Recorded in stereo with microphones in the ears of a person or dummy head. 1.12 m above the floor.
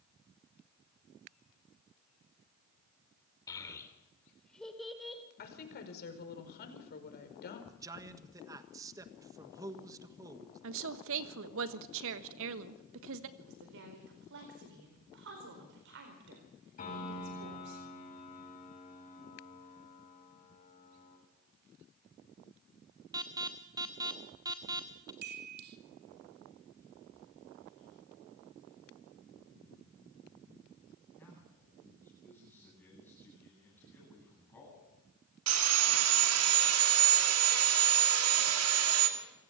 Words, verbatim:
I think I deserve a little honey for what I have done. The giant with the axe stepped from hose to hose. I'm so thankful it wasn't a cherished heirloom, because that was the very complexity and puzzle of the character and its force.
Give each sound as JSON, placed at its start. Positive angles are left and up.
{"t": 3.5, "sound": "a child speaking", "side_deg": 20, "distance_m": 3.0}
{"t": 5.4, "sound": "a woman speaking", "side_deg": 55, "distance_m": 5.0}
{"t": 7.7, "sound": "a man speaking", "side_deg": -15, "distance_m": 1.4}
{"t": 10.6, "sound": "a woman speaking", "side_deg": -70, "distance_m": 1.2}
{"t": 13.4, "sound": "a woman speaking", "side_deg": -60, "distance_m": 4.0}
{"t": 16.8, "sound": "a piano", "side_deg": 45, "distance_m": 5.0}
{"t": 23.1, "sound": "an alarm", "side_deg": -15, "distance_m": 1.1}
{"t": 25.2, "sound": "a chime", "side_deg": -55, "distance_m": 2.5}
{"t": 31.2, "sound": "a man speaking", "side_deg": 15, "distance_m": 9.5}
{"t": 35.5, "sound": "sawing", "side_deg": -85, "distance_m": 2.0}